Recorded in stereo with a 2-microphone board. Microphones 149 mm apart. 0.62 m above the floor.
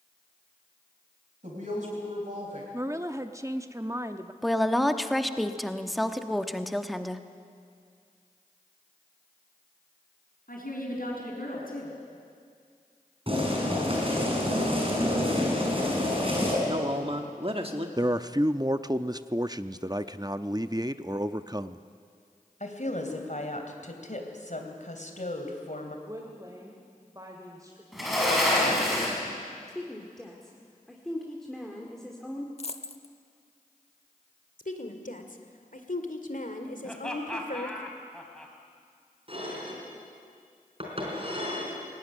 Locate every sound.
1.4 s a woman speaking: 60° right (ahead or behind), 4.5 m; by 2.6 s 55° right (ahead or behind), 3.5 m
2.7 s a woman speaking: 20° right (ahead or behind), 0.8 m
4.4 s a woman speaking: centre (ahead or behind), 1.0 m
10.5 s a woman speaking: 75° left (ahead or behind), 5.5 m
13.3 s boiling: 40° right (ahead or behind), 6 m
16.6 s a man speaking: 40° right (ahead or behind), 1.3 m
18.0 s a man speaking: 25° right (ahead or behind), 0.6 m
22.6 s a woman speaking: 55° left (ahead or behind), 3 m
26.1 s a woman speaking: 25° right (ahead or behind), 2 m
27.9 s a sliding door: centre (ahead or behind), 6 m
29.7 s a woman speaking: centre (ahead or behind), 2 m
32.6 s a dropped coin: 45° left (ahead or behind), 1.0 m
34.6 s a woman speaking: 65° left (ahead or behind), 2 m
36.8 s laughter: 5° left (ahead or behind), 4 m
39.3 s dishes clattering: 40° right (ahead or behind), 4.5 m